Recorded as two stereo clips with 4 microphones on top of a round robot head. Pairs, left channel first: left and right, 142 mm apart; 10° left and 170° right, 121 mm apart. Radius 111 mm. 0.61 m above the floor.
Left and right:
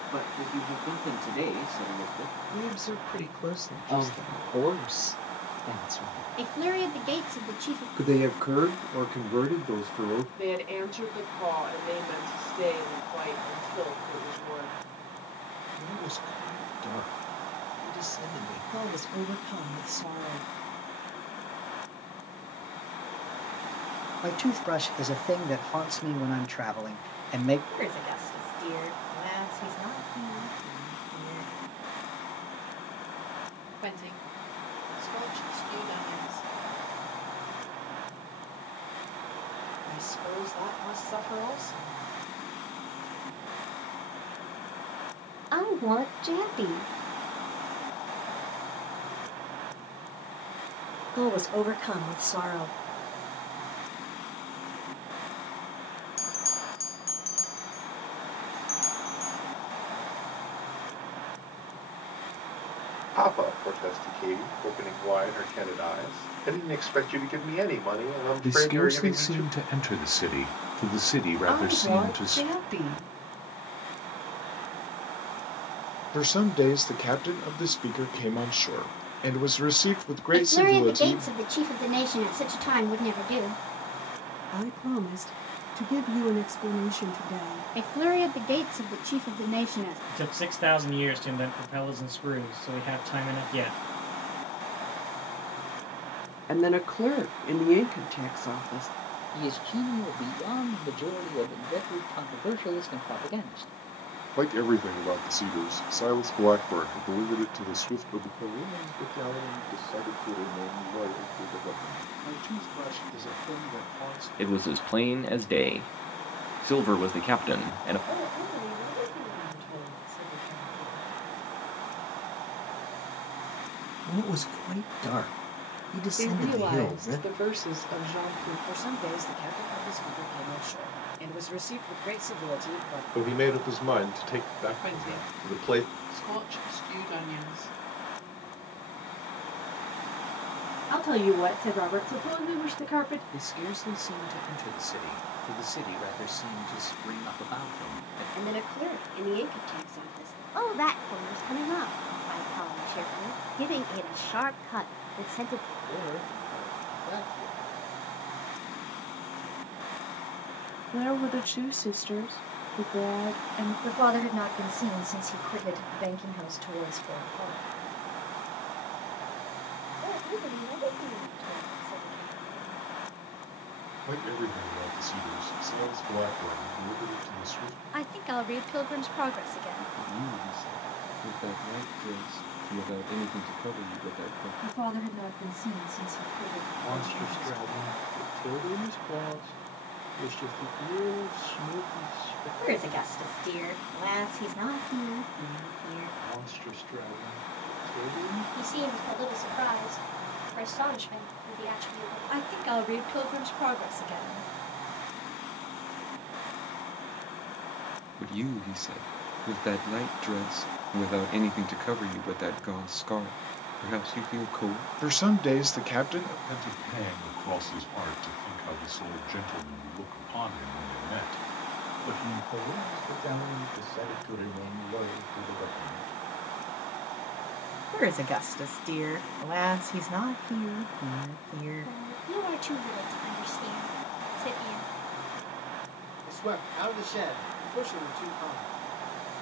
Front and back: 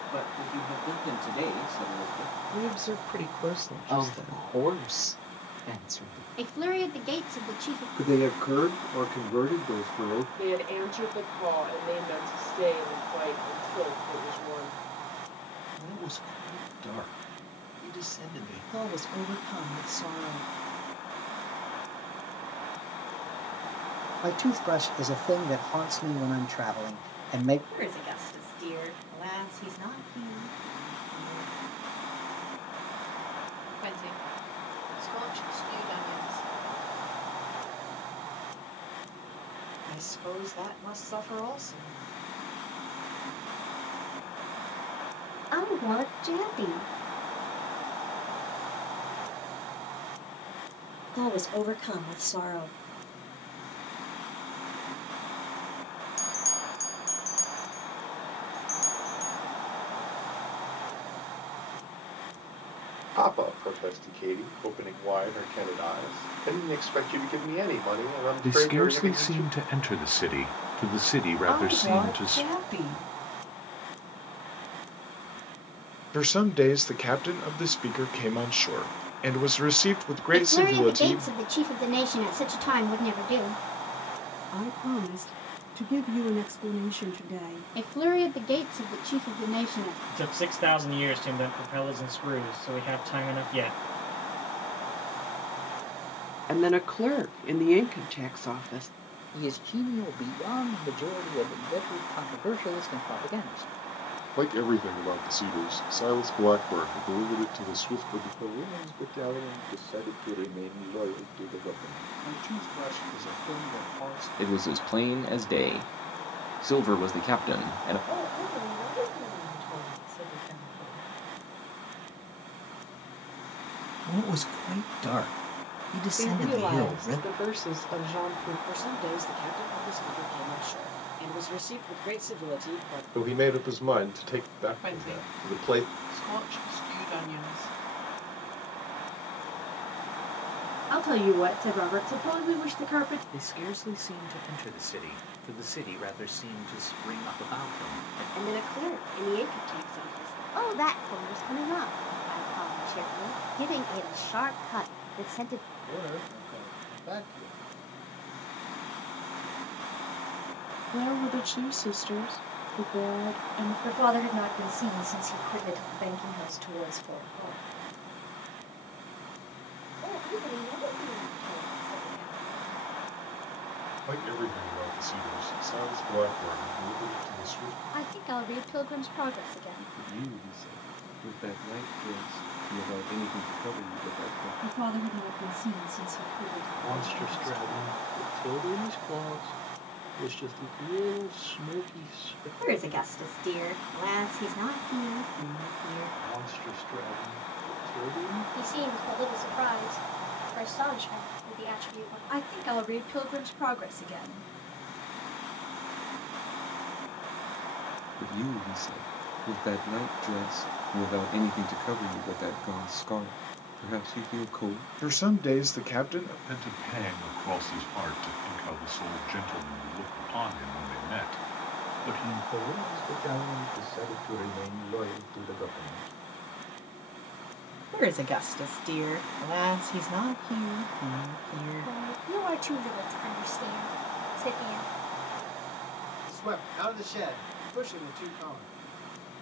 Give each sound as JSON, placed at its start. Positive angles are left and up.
{"t": 0.1, "sound": "a man speaking", "azimuth_deg": -35, "distance_m": 1.4}
{"t": 2.5, "sound": "a woman speaking", "azimuth_deg": 145, "distance_m": 0.8}
{"t": 3.9, "sound": "a woman speaking", "azimuth_deg": -120, "distance_m": 1.4}
{"t": 6.4, "sound": "a woman speaking", "azimuth_deg": -80, "distance_m": 1.1}
{"t": 8.0, "sound": "a man speaking", "azimuth_deg": -40, "distance_m": 0.8}
{"t": 10.3, "sound": "a woman speaking", "azimuth_deg": -145, "distance_m": 1.6}
{"t": 15.8, "sound": "a man speaking", "azimuth_deg": -70, "distance_m": 1.6}
{"t": 18.7, "sound": "a woman speaking", "azimuth_deg": -115, "distance_m": 1.2}
{"t": 24.2, "sound": "a man speaking", "azimuth_deg": 175, "distance_m": 0.7}
{"t": 27.7, "sound": "a woman speaking", "azimuth_deg": -150, "distance_m": 1.4}
{"t": 33.8, "sound": "a woman speaking", "azimuth_deg": -130, "distance_m": 1.8}
{"t": 39.9, "sound": "a woman speaking", "azimuth_deg": -135, "distance_m": 1.8}
{"t": 45.5, "sound": "a woman speaking", "azimuth_deg": -45, "distance_m": 1.0}
{"t": 51.1, "sound": "a woman speaking", "azimuth_deg": -15, "distance_m": 0.9}
{"t": 56.2, "sound": "a bell", "azimuth_deg": 40, "distance_m": 0.6}
{"t": 63.1, "sound": "a man speaking", "azimuth_deg": -170, "distance_m": 1.5}
{"t": 68.4, "sound": "a man speaking", "azimuth_deg": 70, "distance_m": 0.6}
{"t": 71.5, "sound": "a woman speaking", "azimuth_deg": -130, "distance_m": 1.9}
{"t": 76.1, "sound": "a man speaking", "azimuth_deg": 85, "distance_m": 0.7}
{"t": 80.3, "sound": "a woman speaking", "azimuth_deg": -140, "distance_m": 1.7}
{"t": 84.5, "sound": "a woman speaking", "azimuth_deg": -125, "distance_m": 0.5}
{"t": 87.8, "sound": "a woman speaking", "azimuth_deg": -20, "distance_m": 0.7}
{"t": 90.1, "sound": "a man speaking", "azimuth_deg": -135, "distance_m": 1.1}
{"t": 96.5, "sound": "a woman speaking", "azimuth_deg": 75, "distance_m": 0.6}
{"t": 99.3, "sound": "a man speaking", "azimuth_deg": 55, "distance_m": 0.7}
{"t": 104.4, "sound": "a man speaking", "azimuth_deg": 35, "distance_m": 0.6}
{"t": 108.4, "sound": "a man speaking", "azimuth_deg": -155, "distance_m": 1.0}
{"t": 112.2, "sound": "a man speaking", "azimuth_deg": 50, "distance_m": 1.0}
{"t": 114.4, "sound": "a man speaking", "azimuth_deg": 25, "distance_m": 0.6}
{"t": 118.1, "sound": "a woman speaking", "azimuth_deg": -85, "distance_m": 1.5}
{"t": 124.1, "sound": "a man speaking", "azimuth_deg": 100, "distance_m": 1.1}
{"t": 126.2, "sound": "a woman speaking", "azimuth_deg": -85, "distance_m": 1.3}
{"t": 128.7, "sound": "a man speaking", "azimuth_deg": -155, "distance_m": 1.2}
{"t": 133.2, "sound": "a man speaking", "azimuth_deg": 170, "distance_m": 1.1}
{"t": 134.8, "sound": "a woman speaking", "azimuth_deg": -130, "distance_m": 2.0}
{"t": 140.9, "sound": "a woman speaking", "azimuth_deg": 150, "distance_m": 1.5}
{"t": 143.3, "sound": "a man speaking", "azimuth_deg": 55, "distance_m": 0.8}
{"t": 148.3, "sound": "a woman speaking", "azimuth_deg": -75, "distance_m": 1.4}
{"t": 150.5, "sound": "a woman speaking", "azimuth_deg": 40, "distance_m": 0.6}
{"t": 155.8, "sound": "a man speaking", "azimuth_deg": 145, "distance_m": 1.1}
{"t": 160.9, "sound": "a woman speaking", "azimuth_deg": 15, "distance_m": 0.7}
{"t": 163.8, "sound": "a woman speaking", "azimuth_deg": -155, "distance_m": 1.4}
{"t": 170.0, "sound": "a woman speaking", "azimuth_deg": -60, "distance_m": 1.7}
{"t": 174.1, "sound": "a man speaking", "azimuth_deg": -135, "distance_m": 1.9}
{"t": 177.9, "sound": "a woman speaking", "azimuth_deg": -5, "distance_m": 0.7}
{"t": 180.0, "sound": "a man speaking", "azimuth_deg": -60, "distance_m": 0.6}
{"t": 184.6, "sound": "a woman speaking", "azimuth_deg": 155, "distance_m": 1.7}
{"t": 186.8, "sound": "a man speaking", "azimuth_deg": 130, "distance_m": 0.7}
{"t": 192.6, "sound": "a woman speaking", "azimuth_deg": -140, "distance_m": 1.9}
{"t": 196.2, "sound": "a man speaking", "azimuth_deg": -80, "distance_m": 1.5}
{"t": 198.6, "sound": "a woman speaking", "azimuth_deg": -130, "distance_m": 1.9}
{"t": 202.3, "sound": "a woman speaking", "azimuth_deg": -55, "distance_m": 1.5}
{"t": 208.2, "sound": "a man speaking", "azimuth_deg": -5, "distance_m": 0.6}
{"t": 215.0, "sound": "a man speaking", "azimuth_deg": -5, "distance_m": 0.6}
{"t": 216.5, "sound": "a man speaking", "azimuth_deg": 80, "distance_m": 1.1}
{"t": 222.5, "sound": "a man speaking", "azimuth_deg": -95, "distance_m": 1.6}
{"t": 227.9, "sound": "a woman speaking", "azimuth_deg": -160, "distance_m": 0.7}
{"t": 231.8, "sound": "a woman speaking", "azimuth_deg": 125, "distance_m": 0.9}
{"t": 236.2, "sound": "a man speaking", "azimuth_deg": -120, "distance_m": 1.8}